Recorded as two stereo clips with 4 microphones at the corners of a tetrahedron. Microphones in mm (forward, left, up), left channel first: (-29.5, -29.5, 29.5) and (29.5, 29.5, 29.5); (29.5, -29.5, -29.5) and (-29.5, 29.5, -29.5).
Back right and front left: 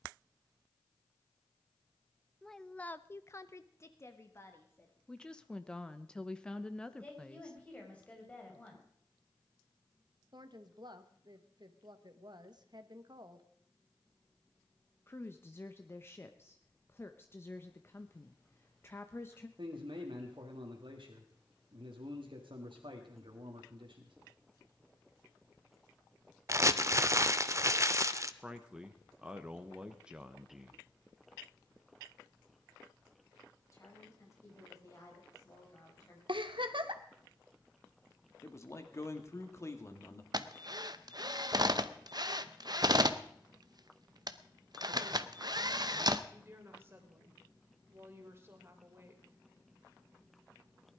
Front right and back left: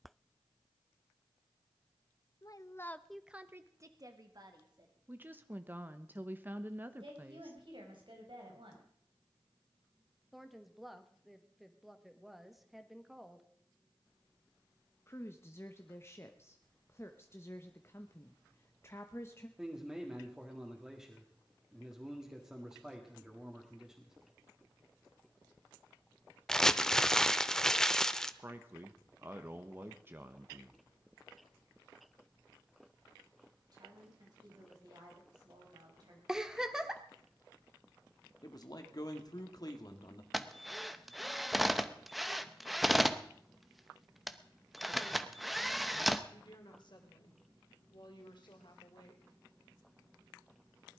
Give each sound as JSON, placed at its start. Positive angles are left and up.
{"t": 2.4, "sound": "a woman speaking", "azimuth_deg": -50, "distance_m": 0.8}
{"t": 5.1, "sound": "a woman speaking", "azimuth_deg": 160, "distance_m": 0.9}
{"t": 7.0, "sound": "a woman speaking", "azimuth_deg": 150, "distance_m": 4.5}
{"t": 10.3, "sound": "a woman speaking", "azimuth_deg": 45, "distance_m": 1.3}
{"t": 15.1, "sound": "a woman speaking", "azimuth_deg": -90, "distance_m": 0.9}
{"t": 19.6, "sound": "a man speaking", "azimuth_deg": 50, "distance_m": 1.6}
{"t": 26.5, "sound": "crumpling", "azimuth_deg": 35, "distance_m": 0.6}
{"t": 28.4, "sound": "a man speaking", "azimuth_deg": 115, "distance_m": 0.9}
{"t": 33.7, "sound": "a woman speaking", "azimuth_deg": 175, "distance_m": 5.5}
{"t": 36.3, "sound": "a giggle", "azimuth_deg": 50, "distance_m": 1.1}
{"t": 38.4, "sound": "a man speaking", "azimuth_deg": -80, "distance_m": 1.9}
{"t": 40.3, "sound": "a drill", "azimuth_deg": 45, "distance_m": 0.7}
{"t": 46.3, "sound": "a woman speaking", "azimuth_deg": -15, "distance_m": 3.0}